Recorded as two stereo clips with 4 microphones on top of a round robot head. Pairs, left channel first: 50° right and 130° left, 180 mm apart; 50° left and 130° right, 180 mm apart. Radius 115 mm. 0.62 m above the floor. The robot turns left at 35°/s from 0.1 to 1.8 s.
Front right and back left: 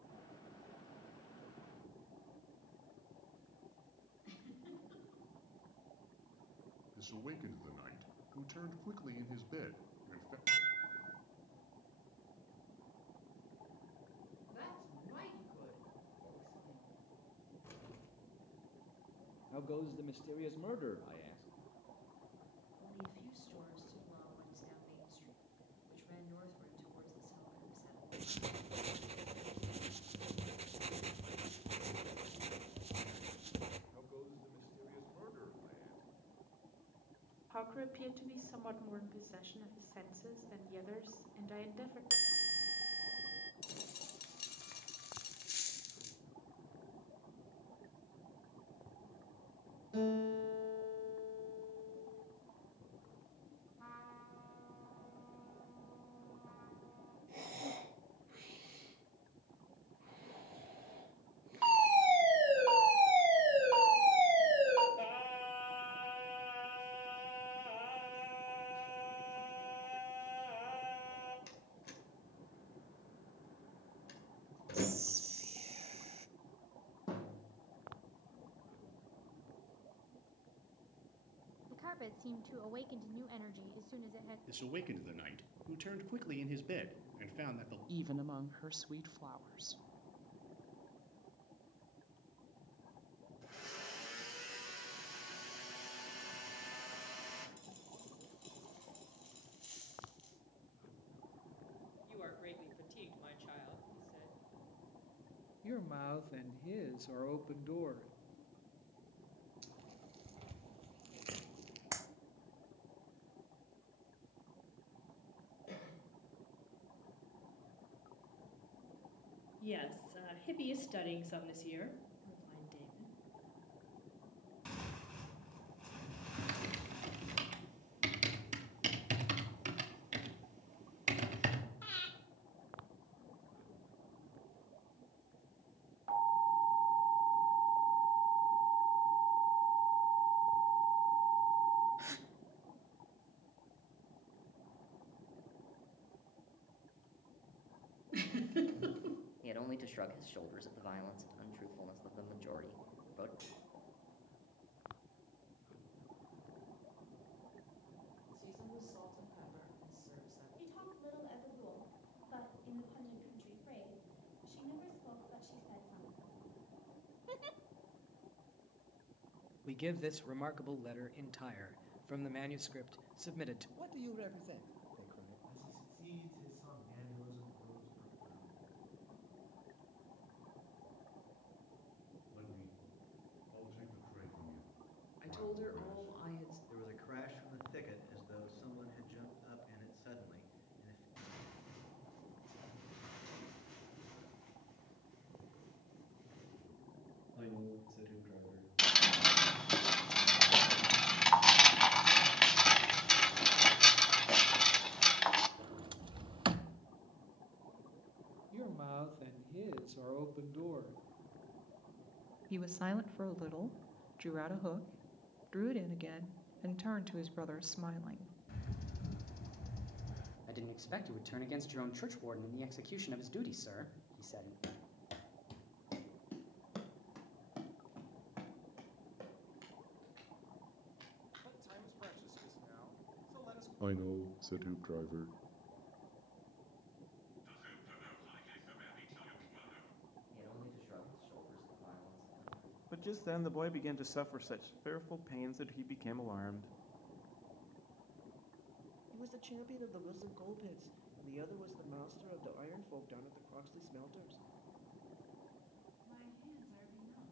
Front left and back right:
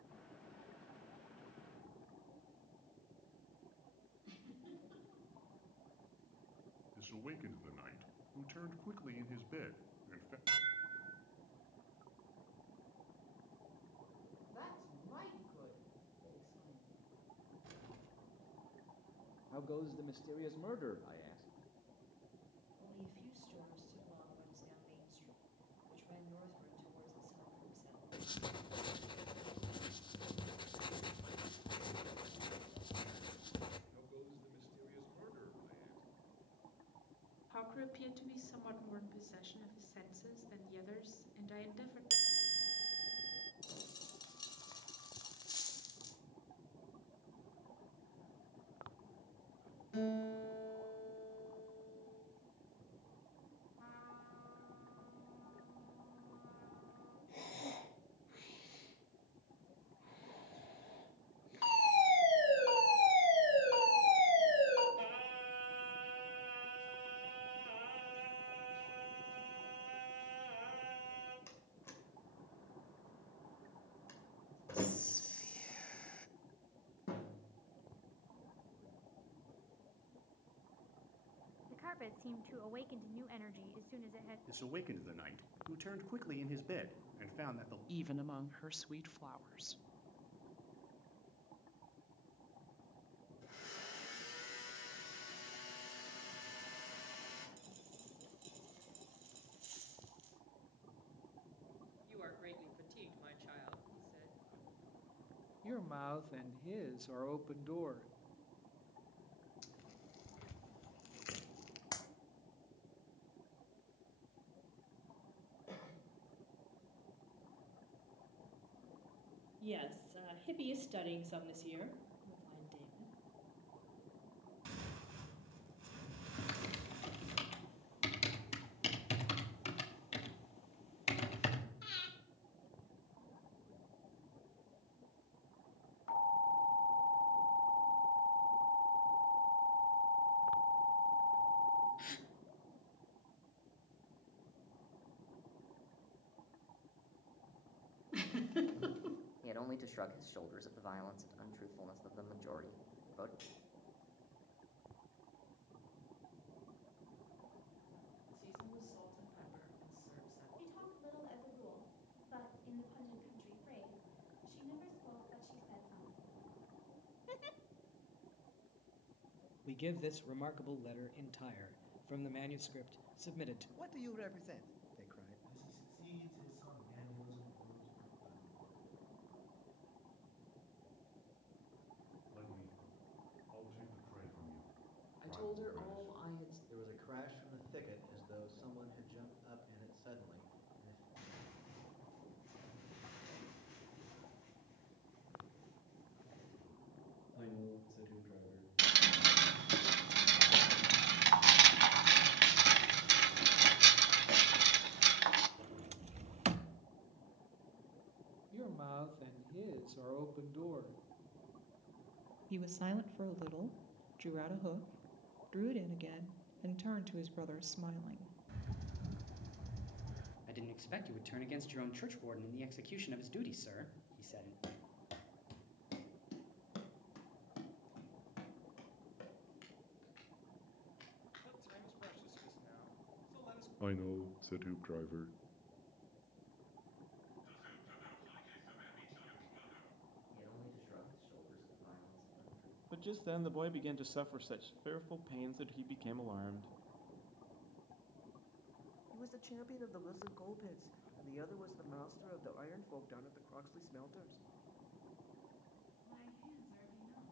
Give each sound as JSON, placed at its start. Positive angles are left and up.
{"t": 4.2, "sound": "a giggle", "azimuth_deg": -65, "distance_m": 6.5}
{"t": 7.0, "sound": "a man speaking", "azimuth_deg": 165, "distance_m": 1.2}
{"t": 10.5, "sound": "dishes clattering", "azimuth_deg": 170, "distance_m": 0.6}
{"t": 14.4, "sound": "a woman speaking", "azimuth_deg": -20, "distance_m": 2.5}
{"t": 17.6, "sound": "keys jangling", "azimuth_deg": -130, "distance_m": 1.8}
{"t": 19.5, "sound": "a man speaking", "azimuth_deg": -10, "distance_m": 0.7}
{"t": 22.8, "sound": "a woman speaking", "azimuth_deg": -75, "distance_m": 3.5}
{"t": 28.1, "sound": "writing", "azimuth_deg": 100, "distance_m": 0.8}
{"t": 33.9, "sound": "a man speaking", "azimuth_deg": -155, "distance_m": 2.0}
{"t": 37.5, "sound": "a woman speaking", "azimuth_deg": 50, "distance_m": 1.6}
{"t": 42.1, "sound": "a chime", "azimuth_deg": -155, "distance_m": 0.5}
{"t": 43.6, "sound": "a dropped coin", "azimuth_deg": -15, "distance_m": 1.4}
{"t": 49.9, "sound": "a guitar", "azimuth_deg": 60, "distance_m": 5.5}
{"t": 53.8, "sound": "a trumpet", "azimuth_deg": 35, "distance_m": 5.5}
{"t": 57.3, "sound": "breathing", "azimuth_deg": 90, "distance_m": 6.0}
{"t": 61.6, "sound": "a fire alarm", "azimuth_deg": 45, "distance_m": 7.5}
{"t": 65.0, "sound": "singing", "azimuth_deg": -125, "distance_m": 3.5}
{"t": 71.5, "sound": "a door slam", "azimuth_deg": -25, "distance_m": 2.5}
{"t": 74.7, "sound": "whispering", "azimuth_deg": 130, "distance_m": 0.7}
{"t": 77.1, "sound": "a thud", "azimuth_deg": 15, "distance_m": 5.0}
{"t": 81.7, "sound": "a woman speaking", "azimuth_deg": 165, "distance_m": 0.6}
{"t": 84.5, "sound": "a man speaking", "azimuth_deg": 160, "distance_m": 1.0}
{"t": 87.9, "sound": "a woman speaking", "azimuth_deg": 145, "distance_m": 0.5}
{"t": 93.4, "sound": "a blender", "azimuth_deg": 40, "distance_m": 6.5}
{"t": 97.6, "sound": "a dropped coin", "azimuth_deg": -140, "distance_m": 3.5}
{"t": 102.1, "sound": "a woman speaking", "azimuth_deg": -100, "distance_m": 1.6}
{"t": 105.6, "sound": "a man speaking", "azimuth_deg": -35, "distance_m": 0.8}
{"t": 109.6, "sound": "tearing paper", "azimuth_deg": 70, "distance_m": 0.9}
{"t": 111.9, "sound": "a clap", "azimuth_deg": 80, "distance_m": 0.8}
{"t": 115.7, "sound": "a cough", "azimuth_deg": -25, "distance_m": 2.5}
{"t": 119.6, "sound": "a woman speaking", "azimuth_deg": -85, "distance_m": 1.8}
{"t": 124.7, "sound": "tearing paper", "azimuth_deg": -140, "distance_m": 3.5}
{"t": 126.4, "sound": "typing on a keyboard", "azimuth_deg": 95, "distance_m": 1.7}
{"t": 131.8, "sound": "breathing", "azimuth_deg": 25, "distance_m": 3.0}
{"t": 136.1, "sound": "an alarm", "azimuth_deg": 65, "distance_m": 7.0}
{"t": 142.0, "sound": "a gasp", "azimuth_deg": 55, "distance_m": 1.1}
{"t": 148.1, "sound": "a giggle", "azimuth_deg": 145, "distance_m": 2.0}
{"t": 149.4, "sound": "a man speaking", "azimuth_deg": -20, "distance_m": 1.1}
{"t": 153.4, "sound": "cutlery clinking", "azimuth_deg": 55, "distance_m": 5.5}
{"t": 158.3, "sound": "a woman speaking", "azimuth_deg": 60, "distance_m": 3.0}
{"t": 160.6, "sound": "a woman speaking", "azimuth_deg": 0, "distance_m": 4.0}
{"t": 167.3, "sound": "a giggle", "azimuth_deg": 85, "distance_m": 0.7}
{"t": 169.7, "sound": "a man speaking", "azimuth_deg": 45, "distance_m": 0.7}
{"t": 173.8, "sound": "a man speaking", "azimuth_deg": 135, "distance_m": 0.8}
{"t": 175.5, "sound": "a man speaking", "azimuth_deg": 50, "distance_m": 7.5}
{"t": 182.3, "sound": "a man speaking", "azimuth_deg": -40, "distance_m": 3.0}
{"t": 185.2, "sound": "a woman speaking", "azimuth_deg": -10, "distance_m": 2.0}
{"t": 186.7, "sound": "a man speaking", "azimuth_deg": -65, "distance_m": 2.5}
{"t": 191.2, "sound": "tearing paper", "azimuth_deg": 35, "distance_m": 5.5}
{"t": 197.3, "sound": "a man speaking", "azimuth_deg": 35, "distance_m": 8.0}
{"t": 198.8, "sound": "dripping", "azimuth_deg": -140, "distance_m": 0.7}
{"t": 205.6, "sound": "a sliding door", "azimuth_deg": -175, "distance_m": 0.5}
{"t": 208.5, "sound": "a man speaking", "azimuth_deg": 175, "distance_m": 1.3}
{"t": 212.5, "sound": "a woman speaking", "azimuth_deg": -150, "distance_m": 0.9}
{"t": 218.5, "sound": "a bird", "azimuth_deg": -95, "distance_m": 0.9}
{"t": 220.5, "sound": "a man speaking", "azimuth_deg": 15, "distance_m": 1.3}
{"t": 224.6, "sound": "running footsteps", "azimuth_deg": -15, "distance_m": 1.2}
{"t": 231.4, "sound": "a man speaking", "azimuth_deg": 60, "distance_m": 2.0}
{"t": 233.8, "sound": "a man speaking", "azimuth_deg": 120, "distance_m": 0.6}
{"t": 237.4, "sound": "whispering", "azimuth_deg": 40, "distance_m": 8.5}
{"t": 240.3, "sound": "a man speaking", "azimuth_deg": 40, "distance_m": 3.5}
{"t": 242.9, "sound": "a man speaking", "azimuth_deg": -110, "distance_m": 0.6}
{"t": 249.1, "sound": "a man speaking", "azimuth_deg": 120, "distance_m": 1.2}
{"t": 256.1, "sound": "a woman speaking", "azimuth_deg": 60, "distance_m": 6.5}